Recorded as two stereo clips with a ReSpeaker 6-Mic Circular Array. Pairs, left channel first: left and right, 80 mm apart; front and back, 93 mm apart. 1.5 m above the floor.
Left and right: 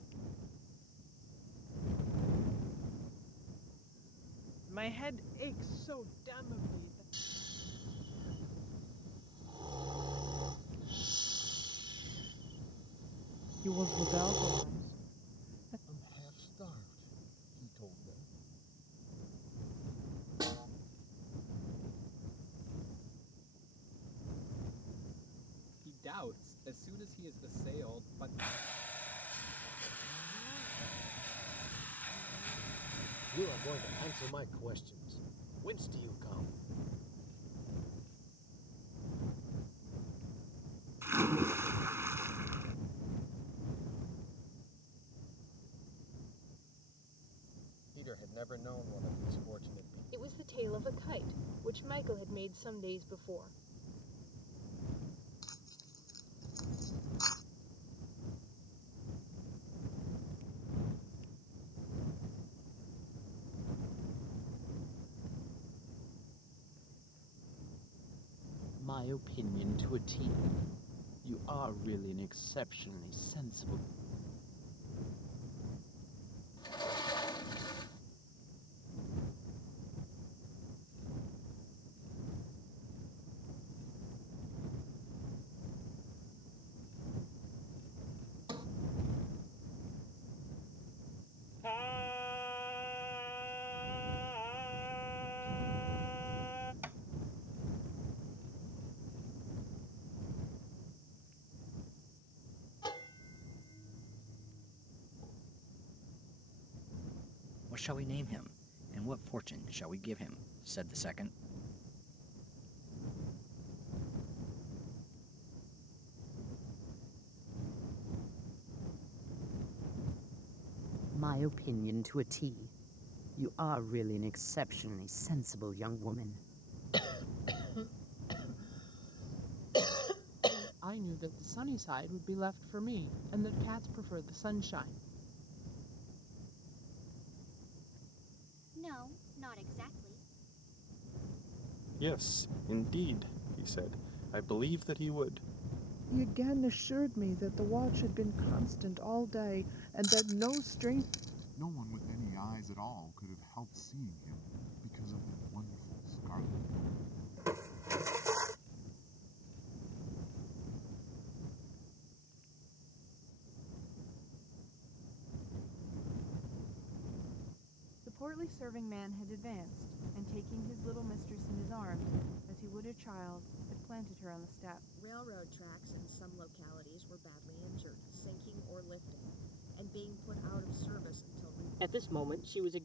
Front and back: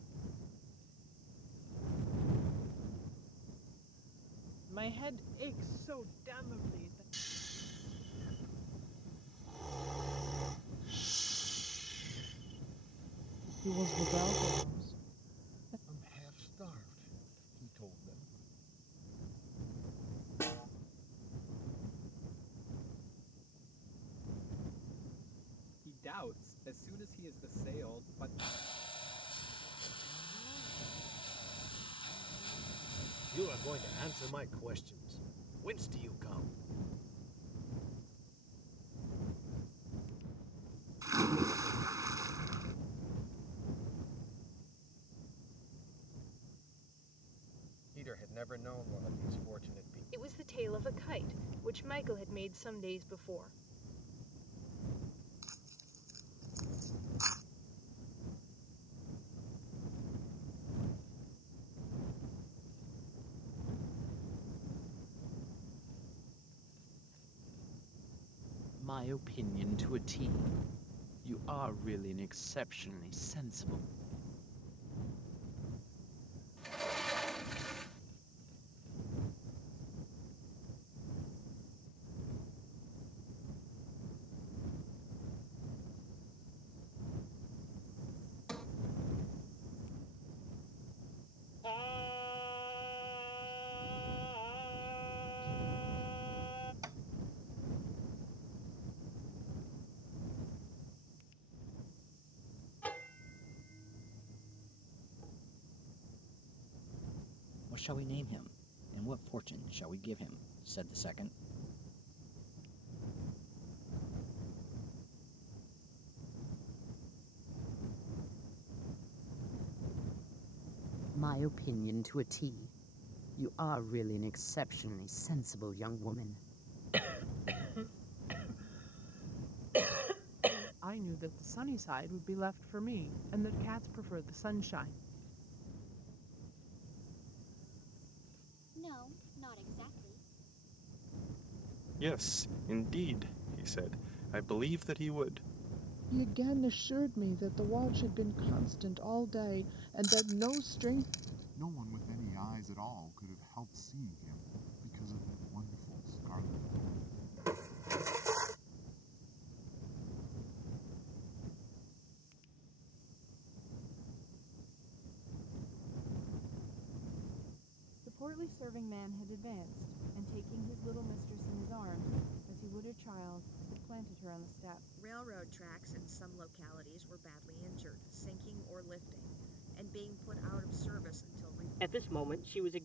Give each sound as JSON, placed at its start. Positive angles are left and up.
{"t": 4.7, "sound": "a woman speaking", "azimuth_deg": -150}
{"t": 7.1, "sound": "snoring", "azimuth_deg": -90}
{"t": 13.6, "sound": "a woman speaking", "azimuth_deg": -150}
{"t": 15.9, "sound": "a man speaking", "azimuth_deg": 100}
{"t": 20.4, "sound": "a snare drum", "azimuth_deg": -60}
{"t": 25.9, "sound": "a man speaking", "azimuth_deg": -60}
{"t": 28.4, "sound": "breathing", "azimuth_deg": 20}
{"t": 33.3, "sound": "a man speaking", "azimuth_deg": 95}
{"t": 41.0, "sound": "a splash", "azimuth_deg": -140}
{"t": 48.0, "sound": "a man speaking", "azimuth_deg": 80}
{"t": 50.1, "sound": "a woman speaking", "azimuth_deg": -95}
{"t": 55.4, "sound": "tearing paper", "azimuth_deg": 125}
{"t": 68.8, "sound": "a woman speaking", "azimuth_deg": 90}
{"t": 76.6, "sound": "a sliding door", "azimuth_deg": 85}
{"t": 88.5, "sound": "a sliding door", "azimuth_deg": -85}
{"t": 91.6, "sound": "singing", "azimuth_deg": 30}
{"t": 96.8, "sound": "tapping", "azimuth_deg": -145}
{"t": 102.8, "sound": "a bell", "azimuth_deg": 75}
{"t": 107.7, "sound": "a man speaking", "azimuth_deg": 5}
{"t": 121.1, "sound": "a woman speaking", "azimuth_deg": -45}
{"t": 126.9, "sound": "a cough", "azimuth_deg": 110}
{"t": 130.8, "sound": "a woman speaking", "azimuth_deg": -120}
{"t": 138.8, "sound": "a woman speaking", "azimuth_deg": -10}
{"t": 142.0, "sound": "a man speaking", "azimuth_deg": 95}
{"t": 146.1, "sound": "a woman speaking", "azimuth_deg": -140}
{"t": 150.0, "sound": "a dropped coin", "azimuth_deg": 50}
{"t": 151.6, "sound": "a man speaking", "azimuth_deg": 130}
{"t": 157.4, "sound": "crushing", "azimuth_deg": -130}
{"t": 168.1, "sound": "a woman speaking", "azimuth_deg": -170}
{"t": 175.0, "sound": "a woman speaking", "azimuth_deg": 90}
{"t": 181.8, "sound": "a man speaking", "azimuth_deg": -70}